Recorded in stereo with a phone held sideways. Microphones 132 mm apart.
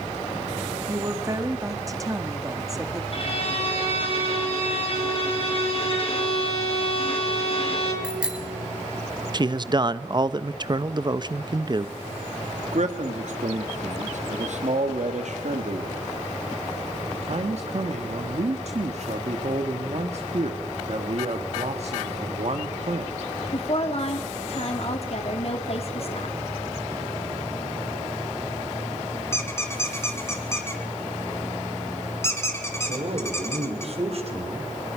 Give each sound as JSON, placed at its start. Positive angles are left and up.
{"t": 0.9, "sound": "a woman speaking", "side_deg": -25, "distance_m": 1.6}
{"t": 3.1, "sound": "a violin", "side_deg": 50, "distance_m": 5.0}
{"t": 8.0, "sound": "a bicycle bell", "side_deg": -10, "distance_m": 4.5}
{"t": 9.3, "sound": "a man speaking", "side_deg": -35, "distance_m": 0.6}
{"t": 12.7, "sound": "a man speaking", "side_deg": -65, "distance_m": 1.8}
{"t": 17.1, "sound": "a man speaking", "side_deg": -55, "distance_m": 1.3}
{"t": 23.5, "sound": "a woman speaking", "side_deg": 50, "distance_m": 1.7}
{"t": 29.3, "sound": "a squeak", "side_deg": 20, "distance_m": 2.5}
{"t": 32.9, "sound": "a man speaking", "side_deg": -50, "distance_m": 3.5}